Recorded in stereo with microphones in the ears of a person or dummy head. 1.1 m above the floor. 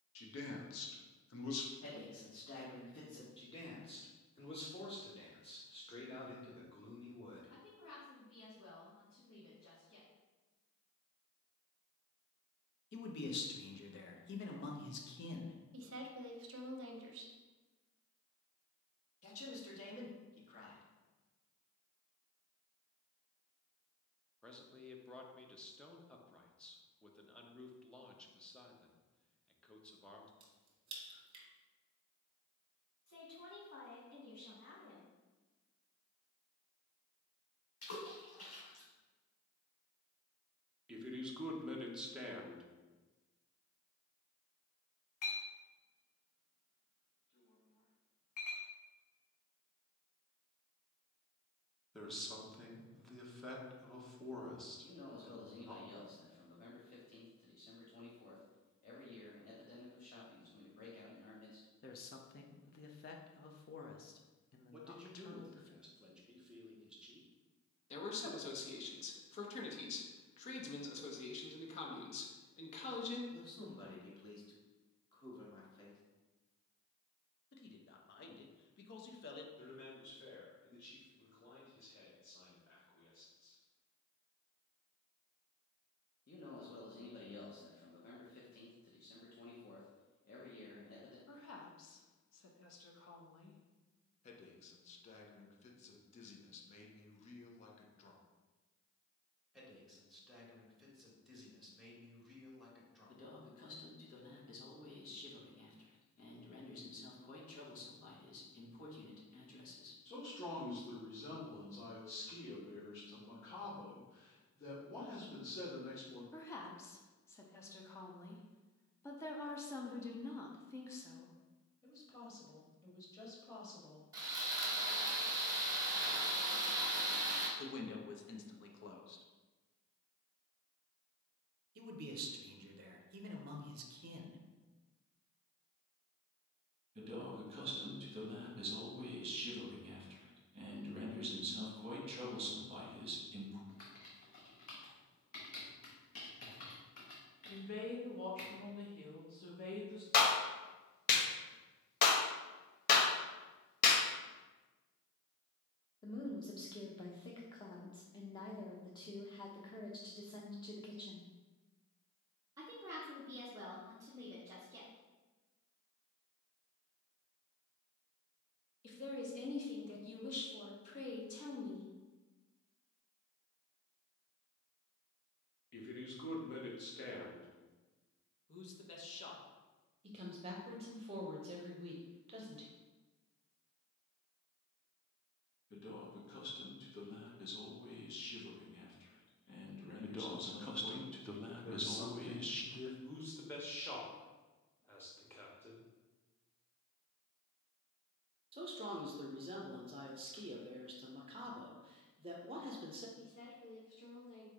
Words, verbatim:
She danced, and was headaches and staggering fits of She danced, and was forced to dance, straight out into the gloomy wood. I think perhaps it would be as well not to leave it just yet. He would be a stranger there, even among his kin. Be sad for the external dangers. Catch him, Mister Damon, he cried. Presently it brought me to stone uprights, with an unroofed launch beside them, and coats of arms. Say twenty-five, and you shall have him. If it is good, let it stand. There's something to the effect of a forest. You know as well as anybody else that from November fifteenth to December twenty-fourth, every year an epidemic of shopping is going to break out in our midst. There's something to the effect of a forest. In the what did you do with Professor Fletcherby feeling his cheek? There were sub-associations, fraternities, tradesmen's associations in the communes, and college in... Will somebody be pleased to cover my face? But he did not mind it, because he felt it... The demand was fair, and the chief reclined his head in sign of acquiescence. You know as well as anybody else that from November fifteenth to December twenty-fourth, every year an epidemic... Perhaps, said Esther calmly. Headaches and staggering fits of dizziness made me reel like a drum. Headaches and staggering fits of dizziness made me reel like a drum. The dog, accustomed to the lamp, is always shivering after it, and renders himself quite troublesome by his importunate addresses. So strong is the resemblance Ioskia bears to Macabo, that what has been said the next one... Perhaps, said Esther calmly, but there are some who do not think so. It was possible. It was just possible. The window was instantly closed. He would be a stranger there, even among his kin. The dog, accustomed to the lamp, is always shivering after it, and renders himself quite troublesome by his import. In vain the watchman on the hill surveyed the... The moon was obscured by thick clouds, and neither of the two had the courage to descend to the kitchen. I think perhaps it would be as well not to leave it just yet. If there is anything that you wish for, pray tell me. If it is good, let it stand. Who's the best shot? He comes backwards and forwards every week, doesn't he? The dog, accustomed to the lamp, is always shivering after it, and the dog, accustomed to the lamp, is always shivering. Who's the best shot? asked the captain. So strong is the resemblance Ioskia bears to Macabo, that what has been said... He said for the external name.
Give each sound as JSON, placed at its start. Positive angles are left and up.
{"t": 0.1, "sound": "a man speaking", "side_deg": 80, "distance_m": 1.1}
{"t": 1.8, "sound": "a man speaking", "side_deg": 85, "distance_m": 1.7}
{"t": 3.4, "sound": "a man speaking", "side_deg": 35, "distance_m": 1.3}
{"t": 7.5, "sound": "a woman speaking", "side_deg": 85, "distance_m": 1.5}
{"t": 12.9, "sound": "a man speaking", "side_deg": 60, "distance_m": 0.9}
{"t": 15.7, "sound": "a woman speaking", "side_deg": -75, "distance_m": 0.6}
{"t": 19.2, "sound": "a man speaking", "side_deg": 40, "distance_m": 1.6}
{"t": 24.4, "sound": "a man speaking", "side_deg": 0, "distance_m": 0.7}
{"t": 30.4, "sound": "a crack", "side_deg": -35, "distance_m": 0.9}
{"t": 33.1, "sound": "a woman speaking", "side_deg": 65, "distance_m": 2.0}
{"t": 37.8, "sound": "a splash", "side_deg": 55, "distance_m": 1.9}
{"t": 40.9, "sound": "a man speaking", "side_deg": -10, "distance_m": 0.7}
{"t": 45.2, "sound": "a clink", "side_deg": 50, "distance_m": 1.0}
{"t": 51.9, "sound": "a man speaking", "side_deg": 0, "distance_m": 0.8}
{"t": 54.8, "sound": "a man speaking", "side_deg": 50, "distance_m": 1.6}
{"t": 61.8, "sound": "a man speaking", "side_deg": 40, "distance_m": 0.6}
{"t": 64.7, "sound": "a man speaking", "side_deg": -5, "distance_m": 0.8}
{"t": 67.9, "sound": "a man speaking", "side_deg": 35, "distance_m": 1.1}
{"t": 73.3, "sound": "a man speaking", "side_deg": 20, "distance_m": 1.3}
{"t": 77.5, "sound": "a man speaking", "side_deg": 55, "distance_m": 0.8}
{"t": 79.6, "sound": "a man speaking", "side_deg": 65, "distance_m": 1.9}
{"t": 86.3, "sound": "a man speaking", "side_deg": 50, "distance_m": 0.9}
{"t": 91.3, "sound": "a woman speaking", "side_deg": 75, "distance_m": 1.0}
{"t": 94.2, "sound": "a man speaking", "side_deg": 35, "distance_m": 0.9}
{"t": 99.5, "sound": "a man speaking", "side_deg": -5, "distance_m": 1.4}
{"t": 103.1, "sound": "a man speaking", "side_deg": 45, "distance_m": 1.5}
{"t": 110.0, "sound": "a man speaking", "side_deg": 35, "distance_m": 1.8}
{"t": 116.3, "sound": "a woman speaking", "side_deg": 10, "distance_m": 0.7}
{"t": 121.8, "sound": "a woman speaking", "side_deg": 15, "distance_m": 1.5}
{"t": 124.1, "sound": "sawing", "side_deg": -25, "distance_m": 1.4}
{"t": 127.6, "sound": "a woman speaking", "side_deg": 70, "distance_m": 0.8}
{"t": 131.8, "sound": "a man speaking", "side_deg": -50, "distance_m": 0.6}
{"t": 136.9, "sound": "a man speaking", "side_deg": -35, "distance_m": 1.1}
{"t": 143.7, "sound": "typing on a keyboard", "side_deg": 50, "distance_m": 0.9}
{"t": 147.5, "sound": "a woman speaking", "side_deg": 45, "distance_m": 1.0}
{"t": 150.1, "sound": "a clap", "side_deg": 50, "distance_m": 0.7}
{"t": 156.0, "sound": "a woman speaking", "side_deg": 25, "distance_m": 0.8}
{"t": 162.6, "sound": "a woman speaking", "side_deg": -20, "distance_m": 0.6}
{"t": 168.8, "sound": "a woman speaking", "side_deg": 40, "distance_m": 1.7}
{"t": 175.7, "sound": "a man speaking", "side_deg": 50, "distance_m": 1.0}
{"t": 178.5, "sound": "a man speaking", "side_deg": 35, "distance_m": 1.1}
{"t": 180.0, "sound": "a woman speaking", "side_deg": -30, "distance_m": 0.6}
{"t": 185.7, "sound": "a man speaking", "side_deg": 55, "distance_m": 1.4}
{"t": 190.0, "sound": "a man speaking", "side_deg": 5, "distance_m": 0.6}
{"t": 191.6, "sound": "a man speaking", "side_deg": 75, "distance_m": 1.4}
{"t": 193.0, "sound": "a man speaking", "side_deg": 15, "distance_m": 1.0}
{"t": 198.5, "sound": "a man speaking", "side_deg": -25, "distance_m": 0.6}
{"t": 203.2, "sound": "a woman speaking", "side_deg": 75, "distance_m": 1.2}